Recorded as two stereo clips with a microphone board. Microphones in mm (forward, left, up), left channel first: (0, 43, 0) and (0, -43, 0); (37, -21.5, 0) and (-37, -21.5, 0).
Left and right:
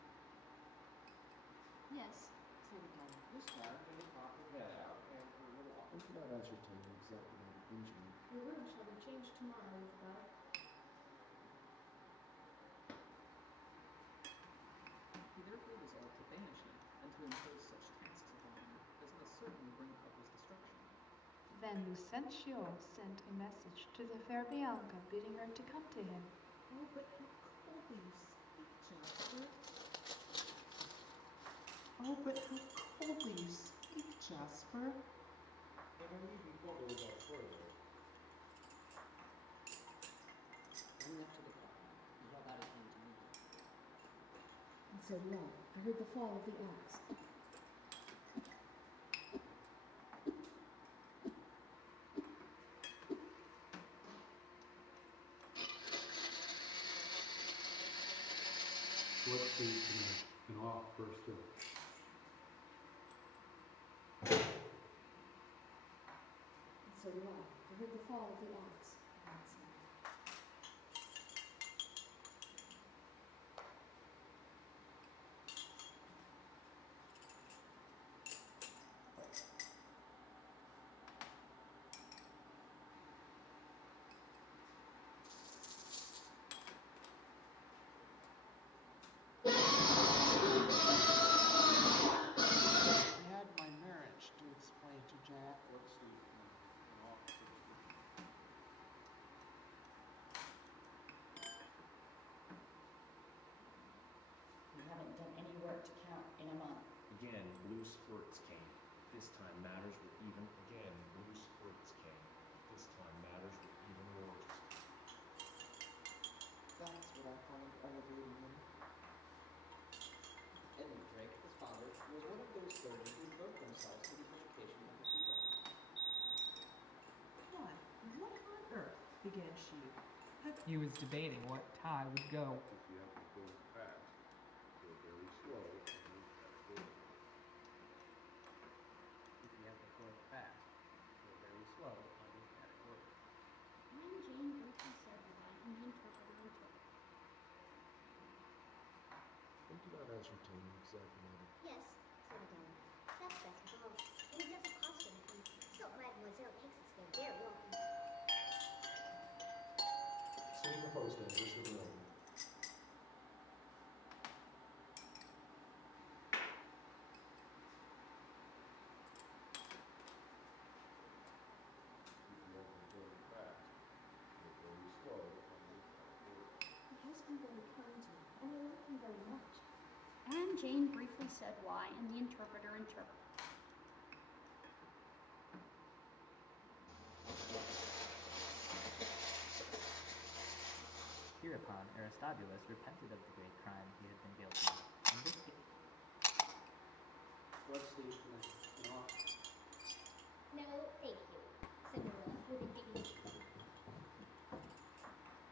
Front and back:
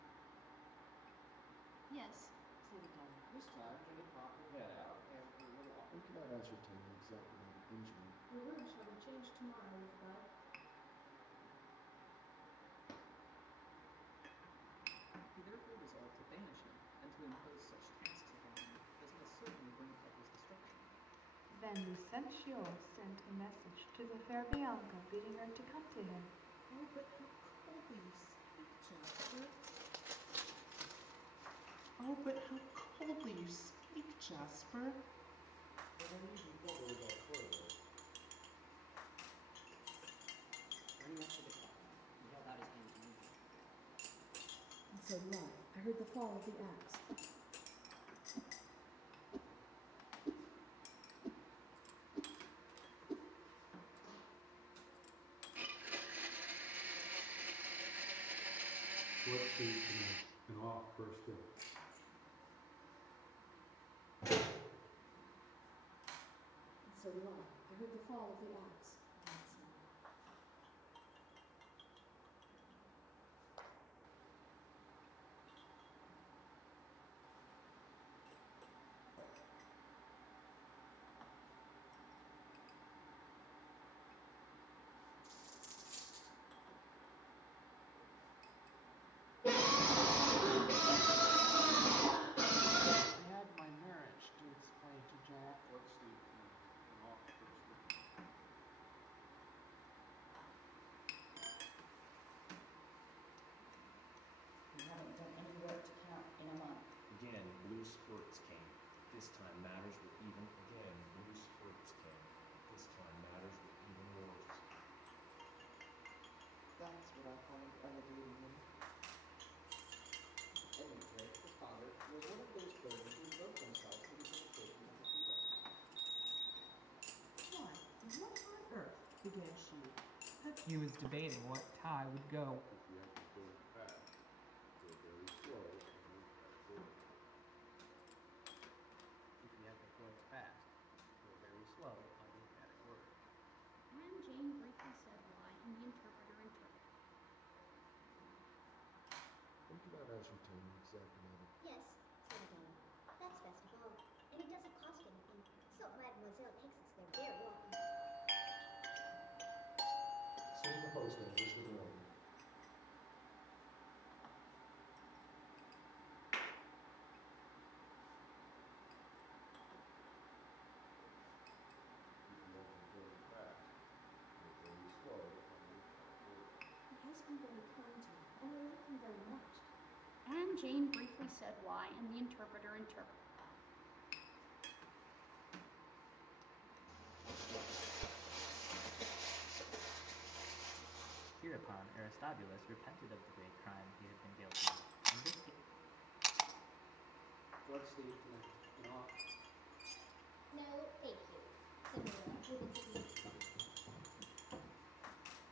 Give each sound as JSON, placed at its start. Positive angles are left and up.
{"t": 1.9, "sound": "a woman speaking", "azimuth_deg": 75, "distance_m": 1.9}
{"t": 3.3, "sound": "a man speaking", "azimuth_deg": 35, "distance_m": 5.0}
{"t": 5.9, "sound": "a man speaking", "azimuth_deg": 30, "distance_m": 4.0}
{"t": 8.3, "sound": "a woman speaking", "azimuth_deg": -15, "distance_m": 6.5}
{"t": 12.9, "sound": "a drawer", "azimuth_deg": 20, "distance_m": 1.7}
{"t": 15.4, "sound": "a man speaking", "azimuth_deg": 35, "distance_m": 3.0}
{"t": 21.5, "sound": "a woman speaking", "azimuth_deg": 170, "distance_m": 1.2}
{"t": 26.7, "sound": "a woman speaking", "azimuth_deg": 35, "distance_m": 2.5}
{"t": 29.0, "sound": "footsteps", "azimuth_deg": 130, "distance_m": 1.3}
{"t": 32.0, "sound": "a woman speaking", "azimuth_deg": 75, "distance_m": 1.9}
{"t": 36.0, "sound": "a man speaking", "azimuth_deg": 5, "distance_m": 4.0}
{"t": 41.0, "sound": "a man speaking", "azimuth_deg": 55, "distance_m": 4.0}
{"t": 44.9, "sound": "a woman speaking", "azimuth_deg": 80, "distance_m": 3.5}
{"t": 47.1, "sound": "a whoosh", "azimuth_deg": 90, "distance_m": 2.0}
{"t": 54.0, "sound": "a snare drum", "azimuth_deg": 10, "distance_m": 8.5}
{"t": 55.5, "sound": "a blender", "azimuth_deg": 110, "distance_m": 0.9}
{"t": 59.2, "sound": "a man speaking", "azimuth_deg": 15, "distance_m": 2.5}
{"t": 61.6, "sound": "keys jangling", "azimuth_deg": 15, "distance_m": 6.5}
{"t": 64.2, "sound": "a door slam", "azimuth_deg": 35, "distance_m": 3.0}
{"t": 66.8, "sound": "a woman speaking", "azimuth_deg": 35, "distance_m": 6.0}
{"t": 73.6, "sound": "a clap", "azimuth_deg": -10, "distance_m": 4.5}
{"t": 79.2, "sound": "a clink", "azimuth_deg": -10, "distance_m": 9.5}
{"t": 85.2, "sound": "a dropped coin", "azimuth_deg": 55, "distance_m": 3.5}
{"t": 89.4, "sound": "a scream", "azimuth_deg": 55, "distance_m": 3.0}
{"t": 93.1, "sound": "a woman speaking", "azimuth_deg": 0, "distance_m": 1.2}
{"t": 95.7, "sound": "a man speaking", "azimuth_deg": 80, "distance_m": 4.5}
{"t": 101.4, "sound": "a clink", "azimuth_deg": 150, "distance_m": 1.2}
{"t": 104.7, "sound": "a woman speaking", "azimuth_deg": -5, "distance_m": 5.5}
{"t": 107.1, "sound": "a man speaking", "azimuth_deg": 25, "distance_m": 3.5}
{"t": 110.6, "sound": "a man speaking", "azimuth_deg": 5, "distance_m": 6.0}
{"t": 116.8, "sound": "a woman speaking", "azimuth_deg": 45, "distance_m": 4.5}
{"t": 120.8, "sound": "a man speaking", "azimuth_deg": 10, "distance_m": 6.0}
{"t": 125.0, "sound": "a fire alarm", "azimuth_deg": 0, "distance_m": 5.0}
{"t": 127.5, "sound": "a woman speaking", "azimuth_deg": -20, "distance_m": 2.5}
{"t": 130.7, "sound": "a man speaking", "azimuth_deg": -145, "distance_m": 1.1}
{"t": 132.7, "sound": "a man speaking", "azimuth_deg": 15, "distance_m": 2.5}
{"t": 139.4, "sound": "a man speaking", "azimuth_deg": 110, "distance_m": 1.3}
{"t": 143.9, "sound": "a woman speaking", "azimuth_deg": 85, "distance_m": 2.5}
{"t": 149.7, "sound": "a man speaking", "azimuth_deg": -5, "distance_m": 2.0}
{"t": 151.6, "sound": "a woman speaking", "azimuth_deg": -10, "distance_m": 3.0}
{"t": 157.1, "sound": "a chime", "azimuth_deg": 55, "distance_m": 3.0}
{"t": 160.5, "sound": "a man speaking", "azimuth_deg": 5, "distance_m": 9.5}
{"t": 166.3, "sound": "a clap", "azimuth_deg": 40, "distance_m": 3.0}
{"t": 172.3, "sound": "a man speaking", "azimuth_deg": -5, "distance_m": 6.0}
{"t": 176.9, "sound": "a woman speaking", "azimuth_deg": 15, "distance_m": 7.0}
{"t": 180.3, "sound": "a woman speaking", "azimuth_deg": 125, "distance_m": 1.3}
{"t": 186.9, "sound": "crumpling", "azimuth_deg": 40, "distance_m": 3.5}
{"t": 191.4, "sound": "a man speaking", "azimuth_deg": 65, "distance_m": 1.0}
{"t": 194.5, "sound": "a camera shutter", "azimuth_deg": 90, "distance_m": 0.9}
{"t": 197.7, "sound": "a man speaking", "azimuth_deg": 20, "distance_m": 6.0}
{"t": 199.2, "sound": "a squeak", "azimuth_deg": 95, "distance_m": 4.0}
{"t": 200.5, "sound": "a woman speaking", "azimuth_deg": -20, "distance_m": 5.5}
{"t": 202.0, "sound": "footsteps", "azimuth_deg": 75, "distance_m": 0.5}